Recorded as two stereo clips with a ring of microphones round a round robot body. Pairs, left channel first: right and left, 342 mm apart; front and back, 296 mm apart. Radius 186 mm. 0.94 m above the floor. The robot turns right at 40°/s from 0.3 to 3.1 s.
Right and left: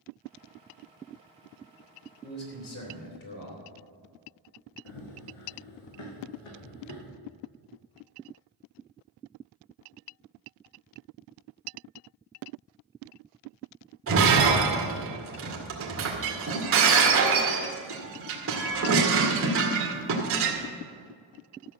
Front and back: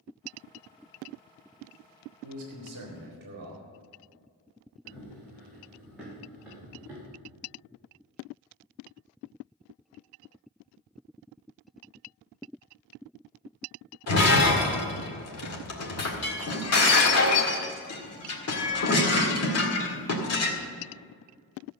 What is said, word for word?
Who's concerned after all?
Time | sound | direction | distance
2.2 | a man speaking | 155° right | 3.5 m
4.8 | running footsteps | 85° right | 3 m
14.1 | breaking glass | 35° left | 2 m